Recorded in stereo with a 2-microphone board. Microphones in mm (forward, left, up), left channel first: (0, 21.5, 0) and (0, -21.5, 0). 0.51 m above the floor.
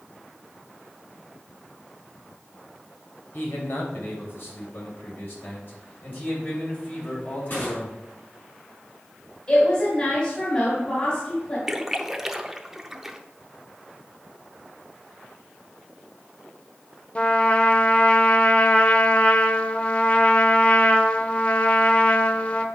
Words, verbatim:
He had not been able to sleep on the previous night, and he had been in a fever all day long. It was a nice remote bosky place.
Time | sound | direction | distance
3.3 | a man speaking | 65° left (ahead or behind) | 3 m
7.5 | crushing | 60° left (ahead or behind) | 5 m
9.5 | a woman speaking | 35° left (ahead or behind) | 3.5 m
11.7 | a splash | 5° right (ahead or behind) | 0.7 m
17.1 | a trumpet | 30° left (ahead or behind) | 0.7 m